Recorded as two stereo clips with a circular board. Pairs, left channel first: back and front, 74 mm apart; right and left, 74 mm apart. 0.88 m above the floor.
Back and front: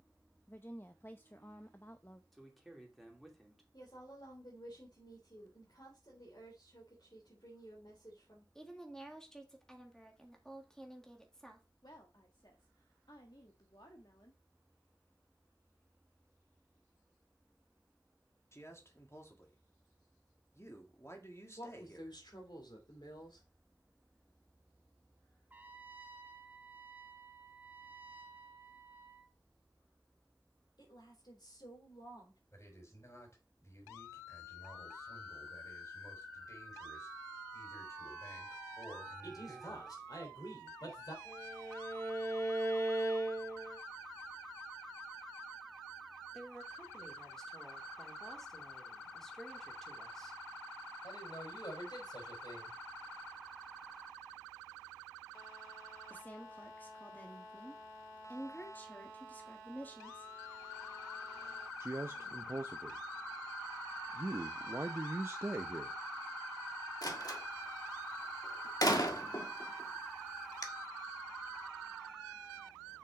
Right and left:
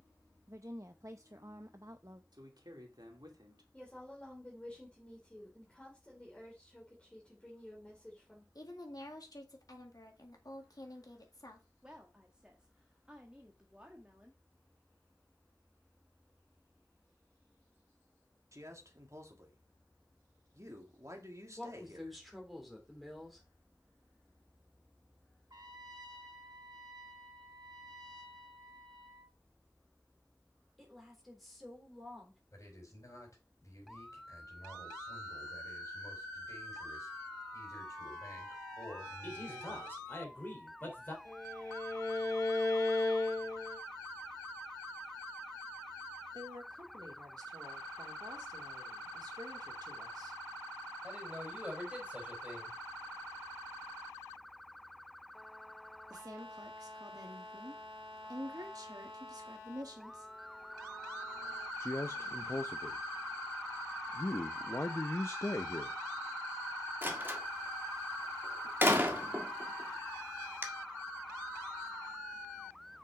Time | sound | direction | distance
0.5 | a woman speaking | 125° left | 0.6 m
2.3 | a man speaking | 90° left | 2.5 m
3.7 | a woman speaking | 165° right | 3 m
8.6 | a woman speaking | 100° right | 2.0 m
11.8 | a woman speaking | 165° left | 1.3 m
18.5 | a man speaking | 130° left | 2 m
21.6 | a woman speaking | straight behind | 3 m
25.5 | a trumpet | 65° left | 1.2 m
30.8 | a woman speaking | straight behind | 3.5 m
32.5 | a man speaking | 135° right | 5 m
39.2 | a man speaking | 150° right | 3.5 m
41.2 | a violin | 130° right | 5 m
46.3 | a woman speaking | 95° left | 2.5 m
51.0 | a man speaking | 165° left | 5 m
56.1 | a woman speaking | 115° left | 1.3 m
61.8 | a man speaking | 50° right | 0.6 m
67.0 | a door slam | 150° left | 1.5 m